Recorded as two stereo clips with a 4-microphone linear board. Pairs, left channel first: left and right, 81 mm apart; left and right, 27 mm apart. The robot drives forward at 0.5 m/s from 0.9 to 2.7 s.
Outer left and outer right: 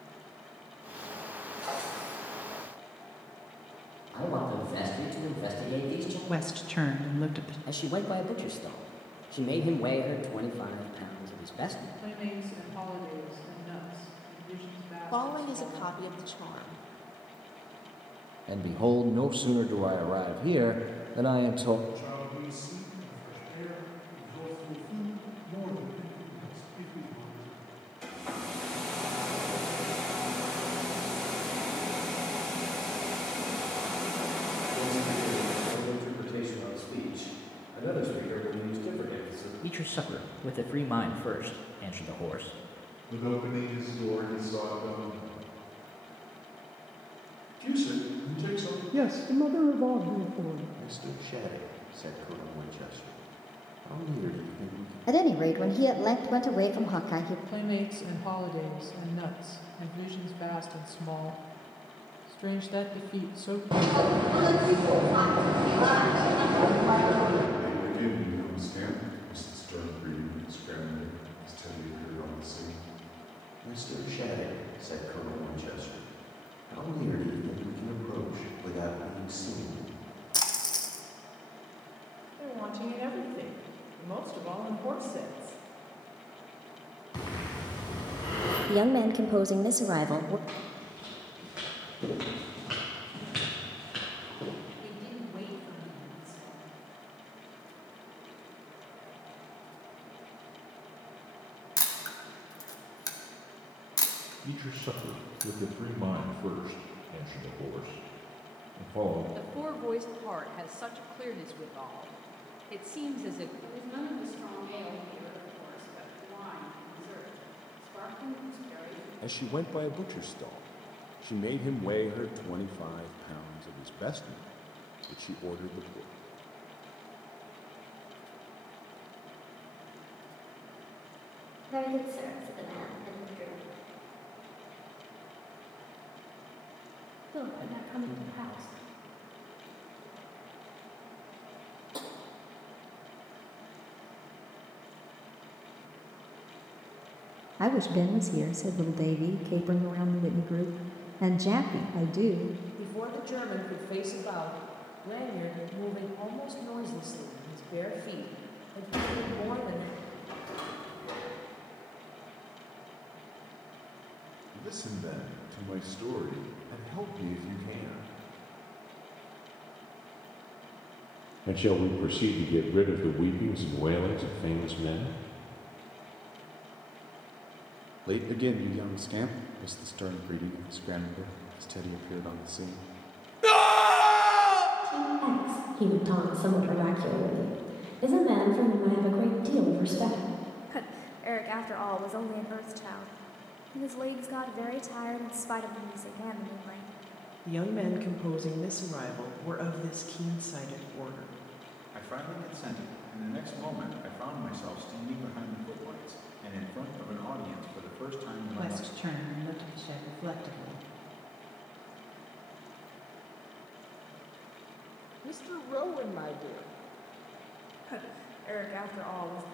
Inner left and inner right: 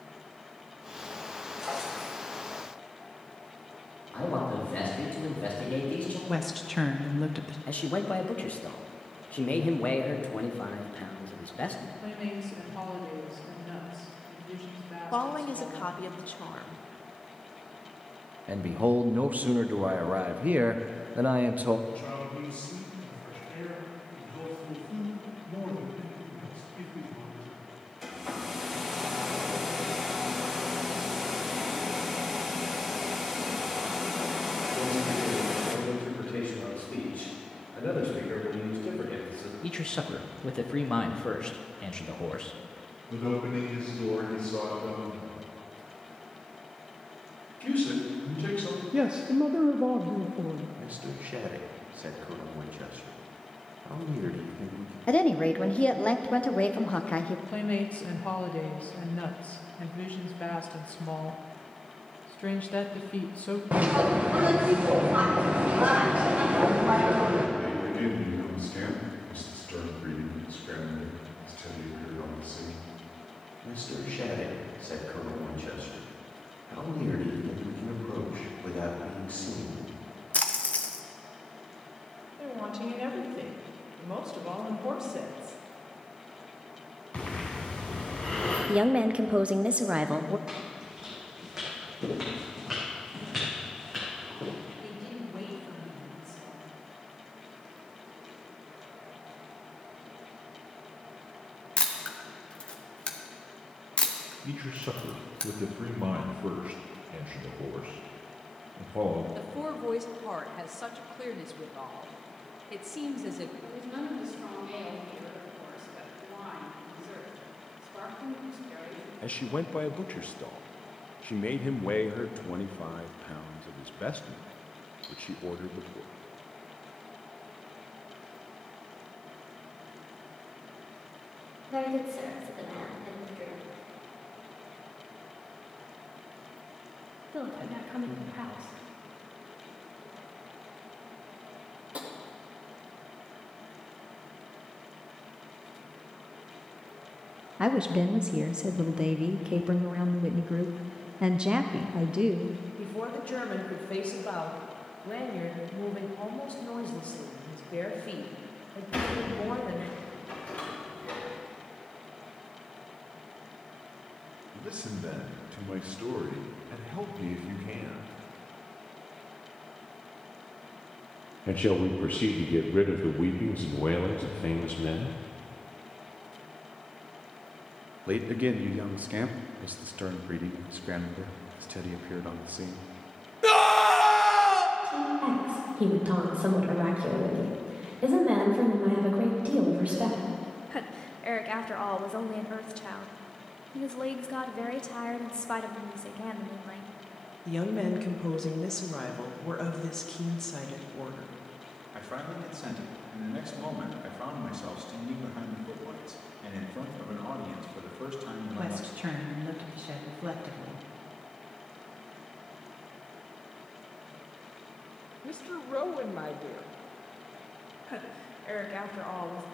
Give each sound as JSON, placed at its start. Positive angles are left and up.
{"t": 1.6, "sound": "a drawer", "side_deg": -15, "distance_m": 3.5}
{"t": 4.1, "sound": "a man speaking", "side_deg": 75, "distance_m": 3.5}
{"t": 6.3, "sound": "a woman speaking", "side_deg": 5, "distance_m": 0.6}
{"t": 7.7, "sound": "a man speaking", "side_deg": 60, "distance_m": 1.0}
{"t": 12.0, "sound": "a woman speaking", "side_deg": 15, "distance_m": 2.5}
{"t": 15.1, "sound": "a woman speaking", "side_deg": 65, "distance_m": 0.7}
{"t": 18.5, "sound": "a man speaking", "side_deg": -85, "distance_m": 0.6}
{"t": 21.9, "sound": "a man speaking", "side_deg": 60, "distance_m": 3.0}
{"t": 28.0, "sound": "a hair dryer", "side_deg": 5, "distance_m": 2.0}
{"t": 34.8, "sound": "a man speaking", "side_deg": 80, "distance_m": 4.5}
{"t": 39.6, "sound": "a man speaking", "side_deg": 30, "distance_m": 0.8}
{"t": 43.1, "sound": "a man speaking", "side_deg": 75, "distance_m": 2.5}
{"t": 47.6, "sound": "a man speaking", "side_deg": 85, "distance_m": 4.5}
{"t": 48.9, "sound": "a man speaking", "side_deg": -40, "distance_m": 0.6}
{"t": 50.8, "sound": "a man speaking", "side_deg": -75, "distance_m": 1.2}
{"t": 55.1, "sound": "a woman speaking", "side_deg": 50, "distance_m": 0.7}
{"t": 57.5, "sound": "a woman speaking", "side_deg": 60, "distance_m": 1.0}
{"t": 63.7, "sound": "a bird", "side_deg": -75, "distance_m": 1.2}
{"t": 67.6, "sound": "a man speaking", "side_deg": 90, "distance_m": 4.5}
{"t": 73.6, "sound": "a man speaking", "side_deg": 75, "distance_m": 3.0}
{"t": 80.3, "sound": "a splash", "side_deg": 60, "distance_m": 0.7}
{"t": 82.4, "sound": "a woman speaking", "side_deg": -25, "distance_m": 1.7}
{"t": 87.1, "sound": "breathing", "side_deg": 65, "distance_m": 4.0}
{"t": 88.7, "sound": "a woman speaking", "side_deg": -50, "distance_m": 0.6}
{"t": 90.5, "sound": "footsteps", "side_deg": -25, "distance_m": 5.0}
{"t": 94.8, "sound": "a woman speaking", "side_deg": 10, "distance_m": 4.5}
{"t": 101.8, "sound": "a camera shutter", "side_deg": 45, "distance_m": 1.1}
{"t": 104.4, "sound": "a man speaking", "side_deg": -65, "distance_m": 0.9}
{"t": 109.3, "sound": "a woman speaking", "side_deg": -10, "distance_m": 0.9}
{"t": 113.6, "sound": "a woman speaking", "side_deg": -30, "distance_m": 3.5}
{"t": 119.2, "sound": "a man speaking", "side_deg": 60, "distance_m": 0.6}
{"t": 125.0, "sound": "cutlery clinking", "side_deg": 55, "distance_m": 1.5}
{"t": 131.7, "sound": "a woman speaking", "side_deg": -10, "distance_m": 3.5}
{"t": 137.3, "sound": "a woman speaking", "side_deg": -55, "distance_m": 1.0}
{"t": 141.9, "sound": "tapping", "side_deg": -60, "distance_m": 1.2}
{"t": 147.6, "sound": "a woman speaking", "side_deg": -40, "distance_m": 0.5}
{"t": 152.8, "sound": "a woman speaking", "side_deg": 60, "distance_m": 1.5}
{"t": 158.9, "sound": "a sliding door", "side_deg": 85, "distance_m": 3.0}
{"t": 164.5, "sound": "a man speaking", "side_deg": -55, "distance_m": 1.1}
{"t": 171.5, "sound": "a man speaking", "side_deg": 80, "distance_m": 0.7}
{"t": 178.1, "sound": "a man speaking", "side_deg": -85, "distance_m": 0.8}
{"t": 183.4, "sound": "a scream", "side_deg": 5, "distance_m": 0.9}
{"t": 184.8, "sound": "a woman speaking", "side_deg": -70, "distance_m": 2.5}
{"t": 190.7, "sound": "a woman speaking", "side_deg": 35, "distance_m": 0.8}
{"t": 197.4, "sound": "a woman speaking", "side_deg": 15, "distance_m": 1.3}
{"t": 201.9, "sound": "a man speaking", "side_deg": -20, "distance_m": 1.9}
{"t": 208.6, "sound": "a woman speaking", "side_deg": -75, "distance_m": 1.0}
{"t": 215.2, "sound": "a woman speaking", "side_deg": 50, "distance_m": 0.8}
{"t": 217.9, "sound": "a woman speaking", "side_deg": 35, "distance_m": 1.1}